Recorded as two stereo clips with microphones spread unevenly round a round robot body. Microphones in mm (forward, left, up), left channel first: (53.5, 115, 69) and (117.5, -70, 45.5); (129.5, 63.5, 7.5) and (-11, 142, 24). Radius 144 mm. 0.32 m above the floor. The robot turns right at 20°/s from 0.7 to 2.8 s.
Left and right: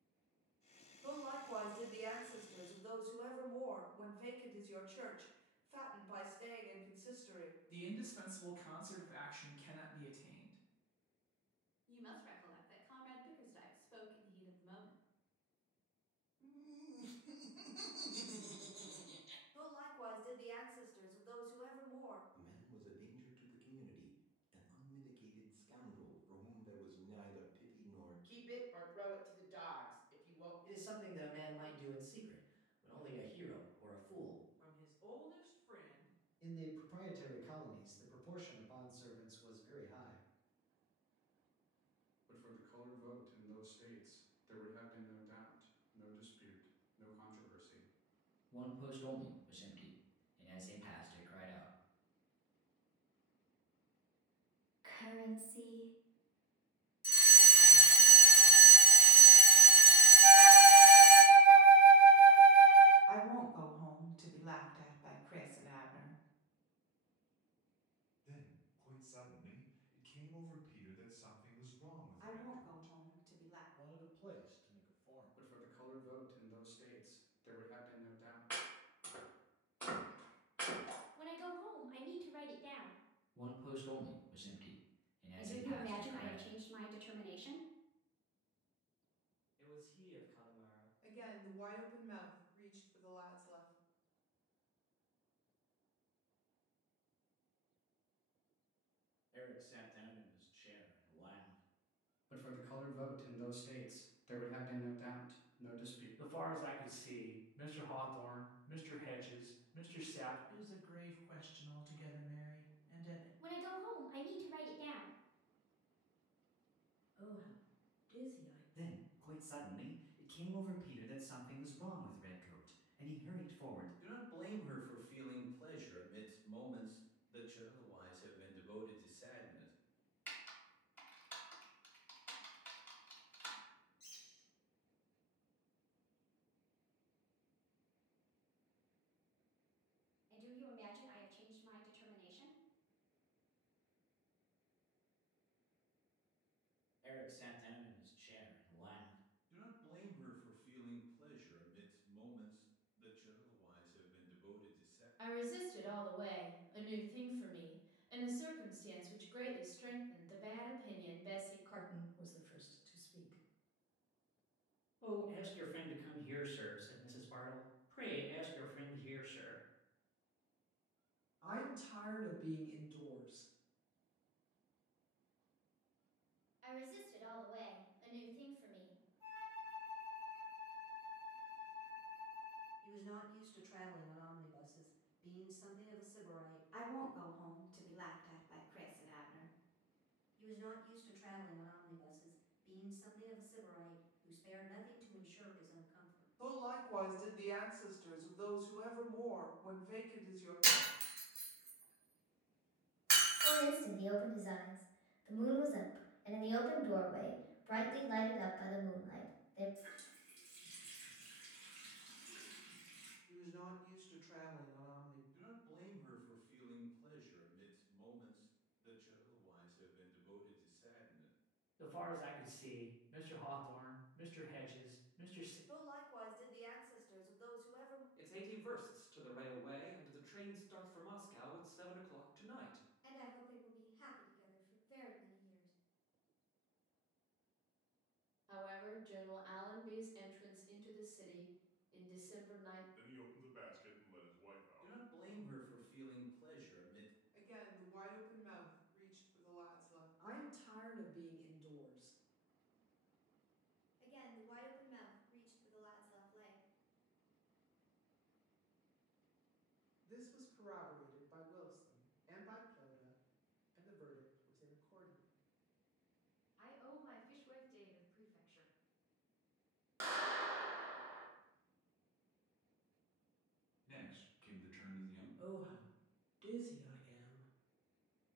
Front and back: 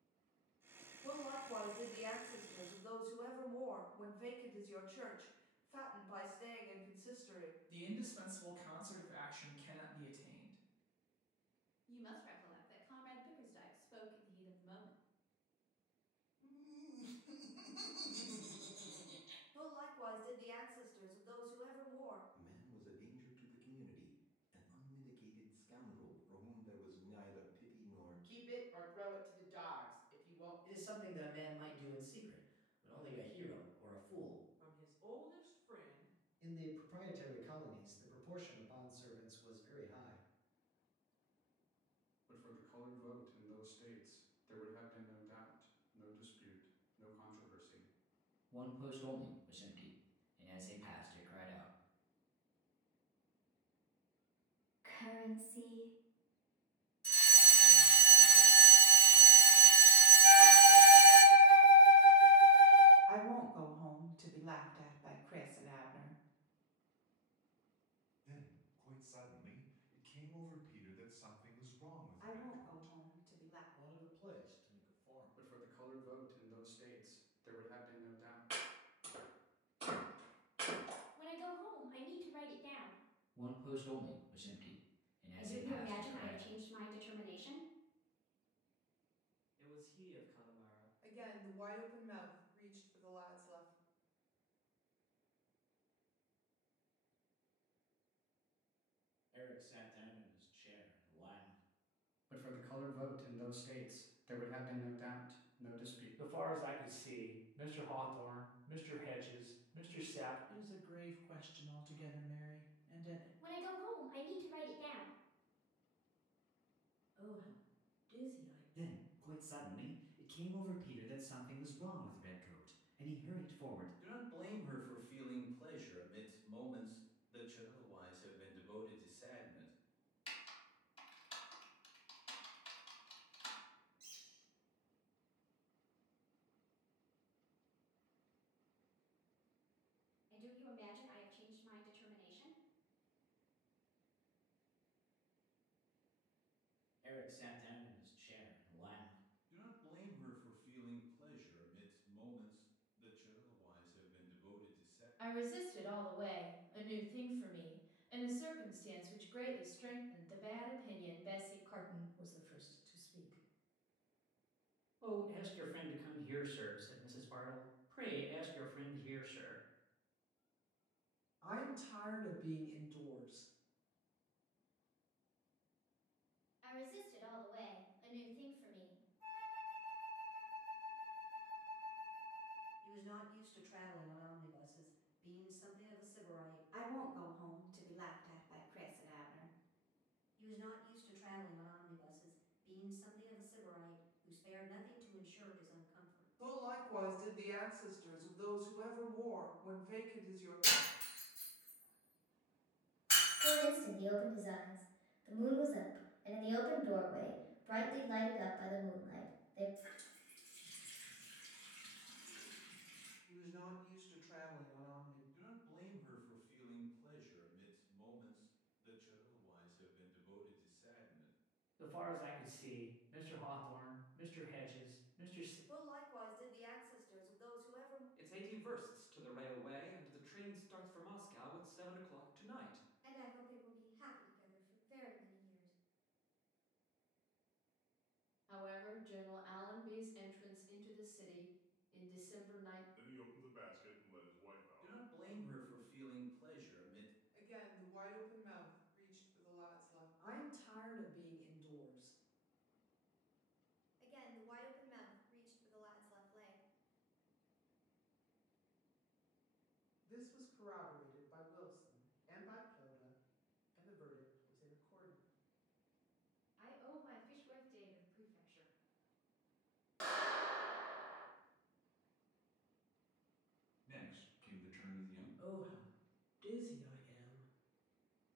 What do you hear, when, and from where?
1.0 s a woman speaking: 75° right, 1.1 m; by 7.6 s 40° right, 1.1 m
7.7 s a man speaking: 110° left, 1.7 m
11.9 s a woman speaking: 20° left, 1.3 m
16.4 s laughter: 155° right, 1.8 m
19.5 s a woman speaking: 160° right, 1.2 m
22.3 s a man speaking: 55° right, 1.0 m
28.2 s a woman speaking: 140° left, 1.8 m
30.6 s a man speaking: 160° right, 1.6 m
34.6 s a woman speaking: 150° right, 1.5 m
36.4 s a man speaking: 175° left, 1.9 m
42.3 s a man speaking: 45° right, 1.3 m
48.5 s a man speaking: 75° left, 1.3 m
54.8 s a woman speaking: 80° right, 1.0 m
57.0 s a fire alarm: 90° right, 1.8 m
60.2 s a flute: 10° left, 0.5 m
63.1 s a woman speaking: 140° right, 0.9 m
68.2 s a man speaking: 125° left, 1.5 m
72.2 s a woman speaking: 65° right, 0.9 m
73.7 s a man speaking: 170° left, 1.9 m
75.4 s a man speaking: 100° left, 0.9 m
78.5 s chopping: 165° right, 1.2 m
81.2 s a woman speaking: straight ahead, 1.1 m
83.3 s a man speaking: 5° left, 1.6 m
85.4 s a woman speaking: 30° right, 0.9 m
89.6 s a man speaking: 155° right, 1.5 m
91.0 s a woman speaking: 75° left, 1.1 m
99.3 s a man speaking: 170° left, 1.2 m
102.3 s a man speaking: 70° left, 1.2 m
106.2 s a man speaking: 100° left, 1.2 m
110.5 s a woman speaking: 175° right, 1.7 m
113.4 s a woman speaking: 55° right, 0.9 m
117.2 s a woman speaking: 140° left, 1.8 m
118.7 s a man speaking: 170° right, 1.9 m
124.0 s a man speaking: 45° left, 1.5 m
130.3 s typing on a keyboard: 25° left, 0.8 m
134.0 s a bird: 140° left, 1.0 m
140.3 s a woman speaking: 85° right, 1.0 m
147.0 s a man speaking: 165° right, 1.7 m
149.5 s a man speaking: 155° right, 2.0 m
155.2 s a woman speaking: 100° right, 1.0 m
161.7 s a woman speaking: 160° right, 1.1 m
165.0 s a man speaking: 105° left, 0.9 m
171.4 s a woman speaking: 100° right, 1.6 m
176.6 s a woman speaking: 55° right, 1.3 m
179.2 s a flute: 160° left, 1.3 m
182.8 s a woman speaking: straight behind, 1.8 m
186.7 s a woman speaking: 155° right, 0.9 m
190.4 s a woman speaking: 155° right, 1.8 m
196.4 s a woman speaking: 155° right, 1.6 m
200.6 s breaking glass: 80° right, 1.0 m
203.4 s a woman speaking: 155° left, 1.9 m
209.8 s a running tap: 125° right, 1.2 m
213.3 s a woman speaking: 30° left, 1.3 m
215.3 s a man speaking: 160° right, 1.6 m
221.8 s a man speaking: 155° left, 1.3 m
225.7 s a woman speaking: 45° left, 1.5 m
228.2 s a man speaking: 40° left, 1.0 m
233.0 s a woman speaking: 155° left, 0.8 m
238.5 s a woman speaking: 115° right, 1.1 m
242.9 s a man speaking: 150° right, 0.8 m
244.8 s a man speaking: 55° left, 1.3 m
247.3 s a woman speaking: 160° right, 1.7 m
250.2 s a woman speaking: 5° left, 1.1 m
254.0 s a woman speaking: 55° left, 1.1 m
260.1 s a woman speaking: 30° right, 1.1 m
266.6 s a woman speaking: 155° left, 1.1 m
270.0 s a clap: 85° right, 0.6 m
273.9 s a man speaking: 20° left, 1.5 m
275.4 s a woman speaking: 95° right, 1.1 m